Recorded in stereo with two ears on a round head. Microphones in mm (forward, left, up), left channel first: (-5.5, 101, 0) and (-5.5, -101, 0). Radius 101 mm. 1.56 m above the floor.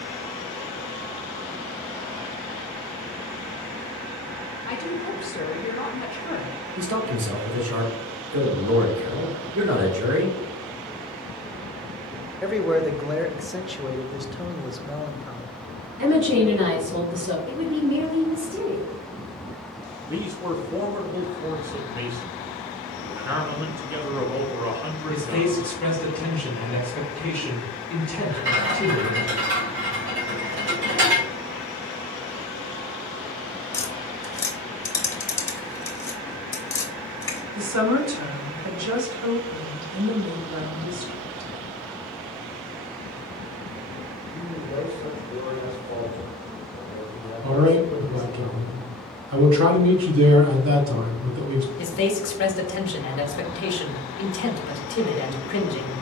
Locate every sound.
4.7 s a woman speaking: 35° left (ahead or behind), 0.7 m
6.8 s a man speaking: 70° right (ahead or behind), 1.4 m
12.4 s a man speaking: centre (ahead or behind), 0.5 m
16.0 s a woman speaking: 50° right (ahead or behind), 1.8 m
17.5 s a woman speaking: 25° right (ahead or behind), 0.9 m
20.1 s a man speaking: 10° right (ahead or behind), 1.4 m
25.1 s a man speaking: 5° left (ahead or behind), 2 m
28.3 s a rattle: 55° right (ahead or behind), 2 m
33.7 s tapping: 10° left (ahead or behind), 0.7 m
37.5 s a woman speaking: 85° right, 1.2 m
44.3 s a man speaking: 35° left (ahead or behind), 1.5 m
47.4 s a man speaking: 65° right (ahead or behind), 1.5 m
51.8 s a man speaking: 55° left (ahead or behind), 1.3 m